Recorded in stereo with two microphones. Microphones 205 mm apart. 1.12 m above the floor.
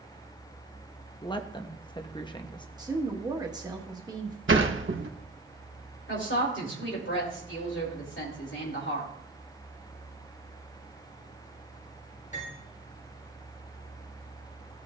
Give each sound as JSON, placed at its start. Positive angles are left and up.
{"t": 1.2, "sound": "a woman speaking", "side_deg": 20, "distance_m": 0.9}
{"t": 2.8, "sound": "a woman speaking", "side_deg": -20, "distance_m": 1.5}
{"t": 4.5, "sound": "a sliding door", "side_deg": -65, "distance_m": 1.1}
{"t": 6.1, "sound": "a woman speaking", "side_deg": 65, "distance_m": 4.0}
{"t": 12.3, "sound": "cutlery clinking", "side_deg": 35, "distance_m": 6.5}